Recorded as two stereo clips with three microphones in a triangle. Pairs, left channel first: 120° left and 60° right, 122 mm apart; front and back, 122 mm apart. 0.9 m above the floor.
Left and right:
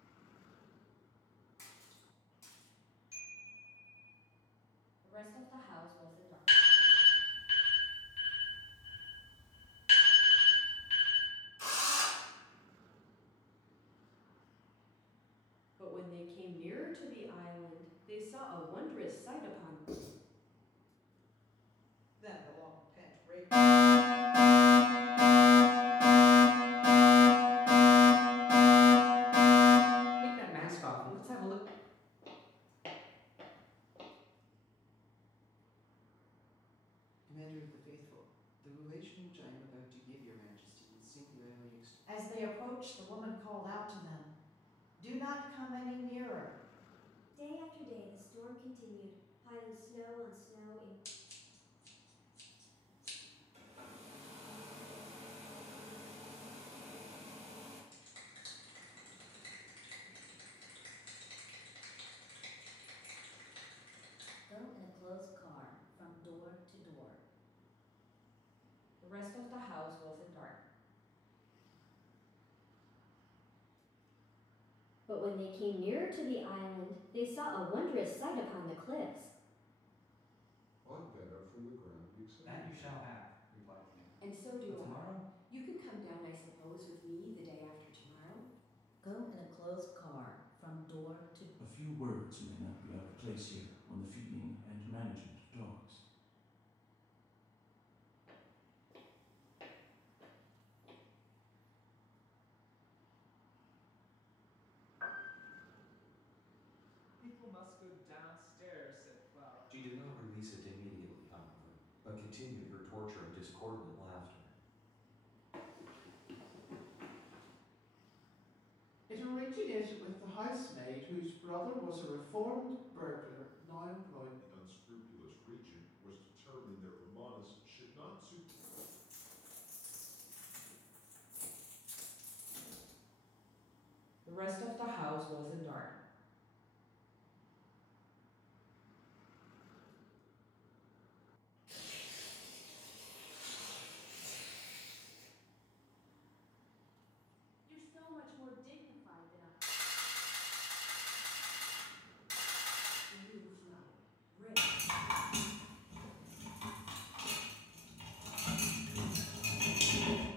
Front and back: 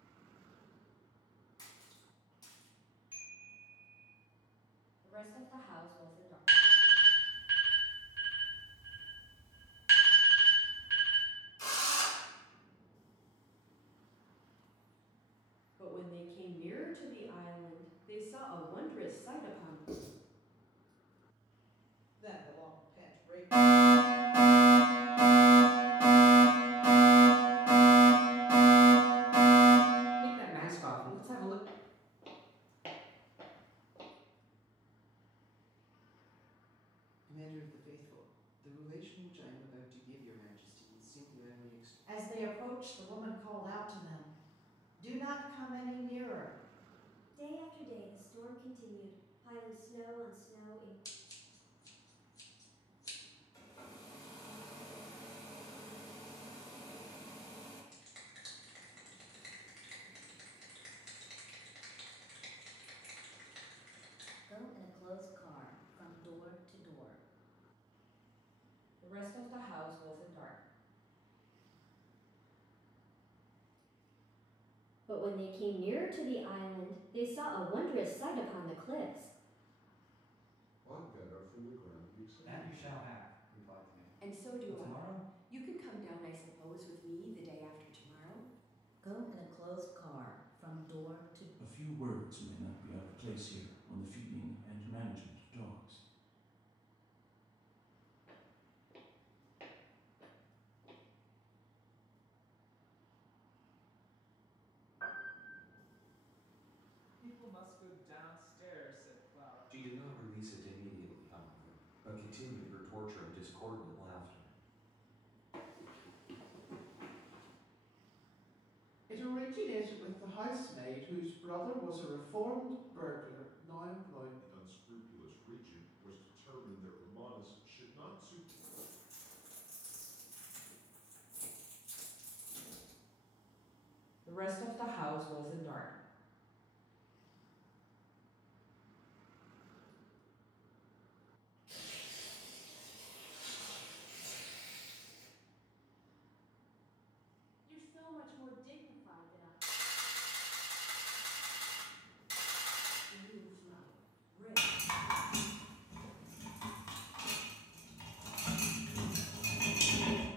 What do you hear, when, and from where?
1.6 s a splash: 55° left, 0.6 m
3.1 s a chime: 115° right, 0.8 m
5.0 s a woman speaking: 125° left, 1.0 m
6.5 s an alarm: 115° left, 1.0 m
11.6 s a drill: 55° left, 0.9 m
15.8 s a woman speaking: 30° left, 0.7 m
19.9 s writing: 55° left, 0.9 m
22.2 s a woman speaking: 150° right, 1.1 m
23.5 s a fire alarm: 155° left, 1.3 m
30.2 s a man speaking: 160° right, 0.7 m
31.6 s footsteps: 80° left, 1.2 m; by 34.1 s 135° right, 1.2 m
37.3 s a man speaking: 160° left, 1.4 m
42.1 s a woman speaking: 130° left, 1.6 m
47.4 s a woman speaking: 125° left, 1.8 m
51.0 s scissors: 55° left, 0.7 m
53.5 s a hair dryer: 55° right, 0.6 m
57.9 s a finger snap: 100° left, 1.1 m
64.5 s a woman speaking: 80° left, 0.7 m
69.0 s a woman speaking: 150° right, 1.2 m
75.1 s a woman speaking: 160° left, 1.1 m
80.8 s a man speaking: 155° left, 1.5 m
82.4 s a man speaking: 170° right, 1.9 m
84.2 s a woman speaking: 90° left, 0.7 m
89.0 s a woman speaking: 140° left, 0.5 m
91.6 s a man speaking: 150° left, 0.7 m
98.3 s footsteps: 45° left, 0.9 m; by 101.0 s 130° left, 1.7 m
105.0 s a piano: 35° left, 1.1 m
107.2 s a woman speaking: 155° right, 1.5 m
109.7 s a man speaking: 140° left, 1.9 m
115.5 s running footsteps: 10° left, 1.1 m; by 117.6 s 170° right, 1.4 m
119.1 s a woman speaking: 125° left, 1.1 m
124.4 s a man speaking: 165° right, 1.1 m
128.5 s crumpling: 160° right, 1.3 m
134.3 s a woman speaking: 60° right, 0.5 m
141.7 s tearing paper: 170° right, 1.7 m
147.7 s a woman speaking: 40° left, 1.0 m
149.6 s a camera shutter: 175° left, 1.2 m
153.1 s a woman speaking: 130° right, 0.8 m
154.6 s a rattle: 60° right, 0.6 m